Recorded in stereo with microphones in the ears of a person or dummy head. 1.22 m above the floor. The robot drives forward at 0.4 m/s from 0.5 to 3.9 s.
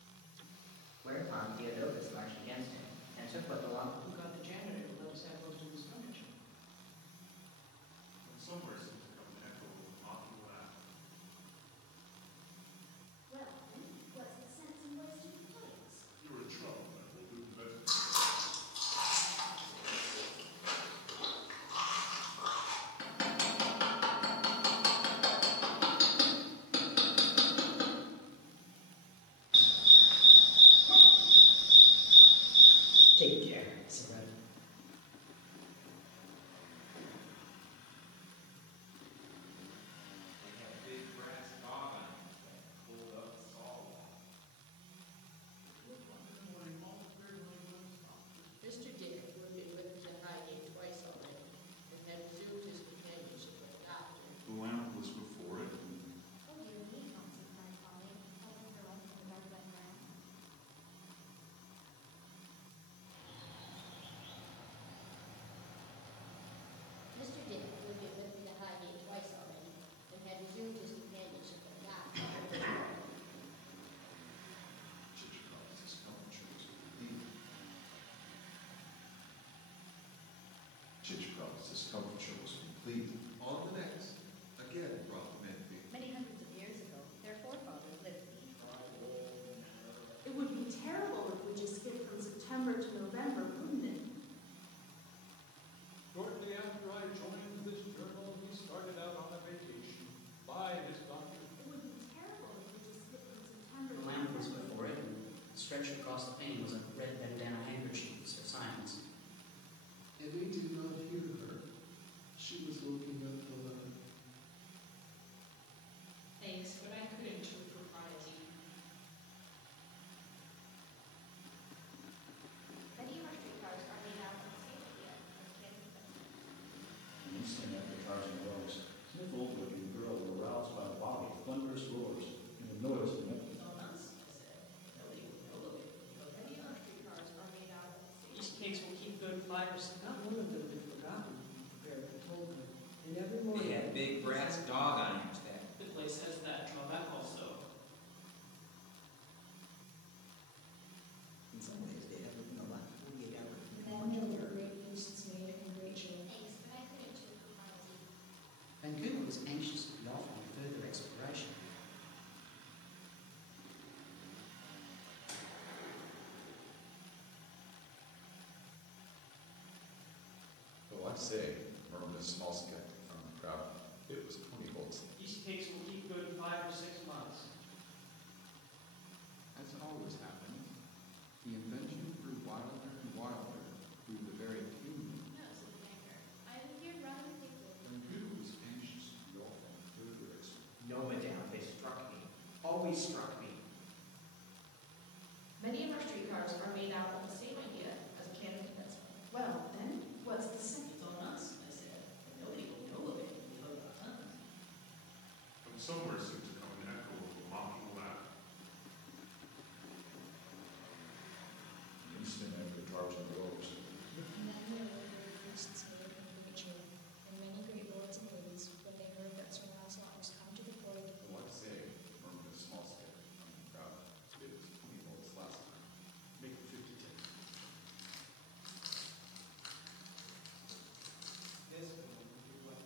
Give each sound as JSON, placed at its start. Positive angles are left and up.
{"t": 1.0, "sound": "a man speaking", "side_deg": -60, "distance_m": 1.2}
{"t": 4.0, "sound": "a woman speaking", "side_deg": 5, "distance_m": 1.6}
{"t": 8.2, "sound": "a man speaking", "side_deg": -30, "distance_m": 1.0}
{"t": 13.3, "sound": "a woman speaking", "side_deg": -30, "distance_m": 1.5}
{"t": 16.2, "sound": "a man speaking", "side_deg": -30, "distance_m": 1.2}
{"t": 17.9, "sound": "chewing", "side_deg": 30, "distance_m": 0.8}
{"t": 23.0, "sound": "hammering", "side_deg": 50, "distance_m": 1.1}
{"t": 29.5, "sound": "a dog barking", "side_deg": 0, "distance_m": 1.5}
{"t": 33.2, "sound": "a man speaking", "side_deg": 35, "distance_m": 0.7}
{"t": 37.0, "sound": "knocking", "side_deg": 10, "distance_m": 1.1}
{"t": 40.4, "sound": "a man speaking", "side_deg": -25, "distance_m": 1.5}
{"t": 45.6, "sound": "a man speaking", "side_deg": -35, "distance_m": 1.3}
{"t": 48.6, "sound": "a woman speaking", "side_deg": -65, "distance_m": 0.7}
{"t": 54.5, "sound": "a man speaking", "side_deg": -25, "distance_m": 0.7}
{"t": 56.5, "sound": "a woman speaking", "side_deg": 10, "distance_m": 1.1}
{"t": 63.0, "sound": "a bird", "side_deg": 10, "distance_m": 1.7}
{"t": 67.2, "sound": "a woman speaking", "side_deg": -30, "distance_m": 0.9}
{"t": 72.1, "sound": "a cough", "side_deg": -55, "distance_m": 1.0}
{"t": 75.2, "sound": "a man speaking", "side_deg": -50, "distance_m": 1.1}
{"t": 81.0, "sound": "a man speaking", "side_deg": 25, "distance_m": 1.2}
{"t": 83.4, "sound": "a woman speaking", "side_deg": -65, "distance_m": 1.2}
{"t": 85.9, "sound": "a woman speaking", "side_deg": -5, "distance_m": 0.6}
{"t": 88.3, "sound": "a man speaking", "side_deg": -45, "distance_m": 1.1}
{"t": 90.2, "sound": "a woman speaking", "side_deg": 15, "distance_m": 0.8}
{"t": 96.1, "sound": "a man speaking", "side_deg": 20, "distance_m": 0.7}
{"t": 101.6, "sound": "a woman speaking", "side_deg": 50, "distance_m": 0.9}
{"t": 103.9, "sound": "a man speaking", "side_deg": 20, "distance_m": 1.0}
{"t": 110.2, "sound": "a woman speaking", "side_deg": -25, "distance_m": 1.3}
{"t": 116.4, "sound": "a woman speaking", "side_deg": 0, "distance_m": 1.0}
{"t": 122.9, "sound": "a woman speaking", "side_deg": 0, "distance_m": 0.9}
{"t": 127.2, "sound": "a man speaking", "side_deg": 45, "distance_m": 0.8}
{"t": 133.4, "sound": "a man speaking", "side_deg": 15, "distance_m": 1.8}
{"t": 136.3, "sound": "a woman speaking", "side_deg": 5, "distance_m": 1.0}
{"t": 138.3, "sound": "a man speaking", "side_deg": 25, "distance_m": 0.7}
{"t": 140.0, "sound": "a woman speaking", "side_deg": 40, "distance_m": 0.9}
{"t": 143.5, "sound": "a man speaking", "side_deg": 20, "distance_m": 0.6}
{"t": 145.8, "sound": "a woman speaking", "side_deg": -35, "distance_m": 2.0}
{"t": 151.5, "sound": "a man speaking", "side_deg": 55, "distance_m": 0.6}
{"t": 153.7, "sound": "a woman speaking", "side_deg": -40, "distance_m": 0.8}
{"t": 156.3, "sound": "a woman speaking", "side_deg": -55, "distance_m": 1.8}
{"t": 158.8, "sound": "a man speaking", "side_deg": 35, "distance_m": 0.6}
{"t": 165.3, "sound": "a gunshot", "side_deg": 0, "distance_m": 1.5}
{"t": 170.9, "sound": "a man speaking", "side_deg": -20, "distance_m": 0.5}
{"t": 175.2, "sound": "a man speaking", "side_deg": -5, "distance_m": 1.2}
{"t": 179.6, "sound": "a man speaking", "side_deg": 0, "distance_m": 0.6}
{"t": 185.3, "sound": "a woman speaking", "side_deg": -10, "distance_m": 0.9}
{"t": 187.8, "sound": "a man speaking", "side_deg": -75, "distance_m": 0.6}
{"t": 190.8, "sound": "a man speaking", "side_deg": -35, "distance_m": 0.8}
{"t": 195.6, "sound": "a woman speaking", "side_deg": -60, "distance_m": 1.1}
{"t": 199.3, "sound": "a woman speaking", "side_deg": 35, "distance_m": 0.8}
{"t": 200.9, "sound": "a man speaking", "side_deg": 50, "distance_m": 0.9}
{"t": 205.7, "sound": "a man speaking", "side_deg": -10, "distance_m": 1.1}
{"t": 212.0, "sound": "a man speaking", "side_deg": 45, "distance_m": 0.6}
{"t": 214.3, "sound": "a woman speaking", "side_deg": -55, "distance_m": 0.5}
{"t": 221.2, "sound": "a man speaking", "side_deg": -10, "distance_m": 0.9}
{"t": 227.2, "sound": "tearing paper", "side_deg": 20, "distance_m": 0.5}
{"t": 231.7, "sound": "a man speaking", "side_deg": -60, "distance_m": 0.9}